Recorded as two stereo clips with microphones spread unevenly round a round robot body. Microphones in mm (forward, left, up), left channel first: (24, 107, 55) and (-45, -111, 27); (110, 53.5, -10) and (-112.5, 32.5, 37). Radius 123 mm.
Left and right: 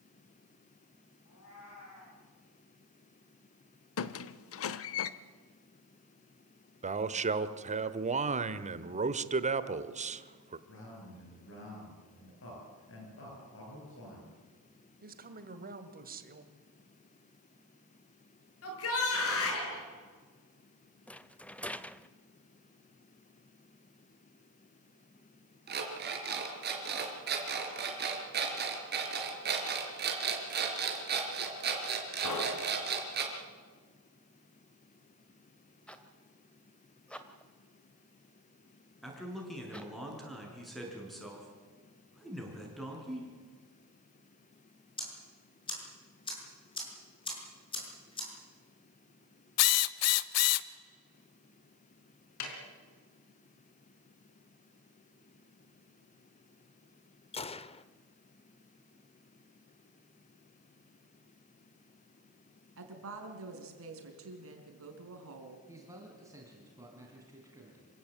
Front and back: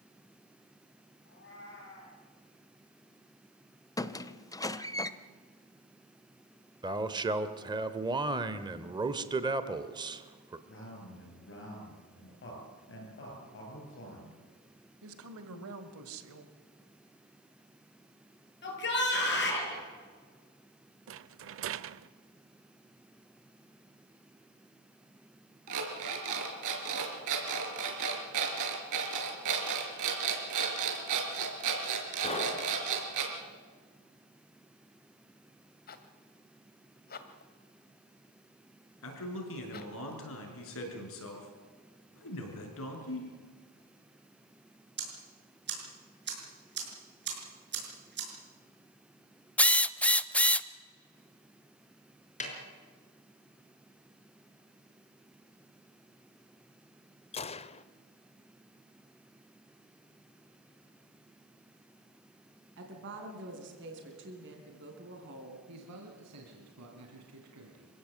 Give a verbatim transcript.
Thou shalt have wine and roasted apples. For round and round and up and up I will climb. He's coming around, Lucille. Oh, God! After looking at him a long time, he said to himself, I know that donkey. At the bottom, there was a space for two men could go through a hole. His father's ascension brought matters to extremity.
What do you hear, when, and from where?
1.2 s a cat meowing: 40° left, 9.5 m
4.0 s a squeak: 70° left, 1.0 m
6.8 s a man speaking: 95° right, 1.2 m
10.7 s a man speaking: 35° left, 9 m
15.0 s a woman speaking: 145° right, 2 m
18.6 s a shout: 40° left, 7 m
21.1 s a rattle: 160° left, 0.8 m
25.7 s an alarm clock: 155° right, 4 m
32.2 s knocking: 65° left, 5 m
35.9 s a zipper: 15° right, 1.7 m
39.0 s a man speaking: 20° right, 5.5 m
45.0 s ticking: 140° left, 6.5 m
49.6 s a drill: 85° left, 0.8 m
52.4 s a snare drum: 60° left, 5 m
57.3 s a gunshot: 15° left, 0.8 m
62.8 s a woman speaking: 125° right, 4.5 m
65.7 s a man speaking: 175° left, 3 m